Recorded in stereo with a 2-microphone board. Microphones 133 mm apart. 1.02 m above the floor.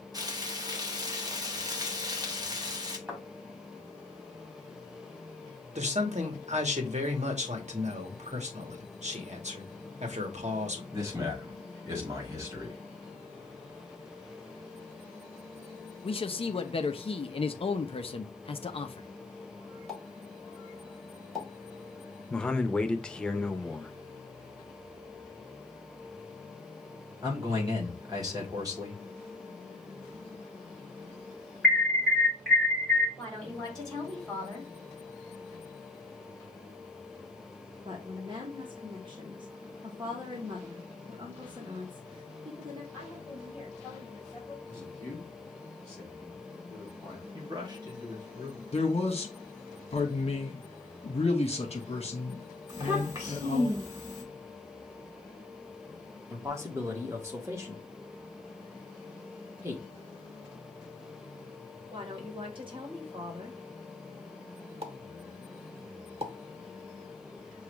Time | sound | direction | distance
0.1 | frying | 30° right (ahead or behind) | 0.9 m
3.1 | a thud | 10° right (ahead or behind) | 3.5 m
5.8 | a man speaking | 60° right (ahead or behind) | 0.9 m
10.9 | a man speaking | 25° right (ahead or behind) | 2 m
16.0 | a man speaking | 45° left (ahead or behind) | 0.6 m
19.9 | a pop | centre (ahead or behind) | 1.5 m
22.3 | a man speaking | 5° left (ahead or behind) | 0.6 m
27.2 | a man speaking | 25° right (ahead or behind) | 1.5 m
31.6 | an alarm | centre (ahead or behind) | 2 m
33.2 | a woman speaking | 5° left (ahead or behind) | 3.5 m
37.9 | a woman speaking | 40° right (ahead or behind) | 1.0 m
42.9 | a woman speaking | 10° right (ahead or behind) | 4 m
44.7 | a man speaking | 5° left (ahead or behind) | 4 m
47.3 | a man speaking | 35° right (ahead or behind) | 1.4 m
48.7 | a man speaking | 50° left (ahead or behind) | 1.2 m
52.7 | a child speaking | 25° right (ahead or behind) | 2.5 m
56.3 | a man speaking | 20° right (ahead or behind) | 1.3 m
61.9 | a woman speaking | 40° right (ahead or behind) | 1.3 m
64.8 | a pop | 45° right (ahead or behind) | 1.0 m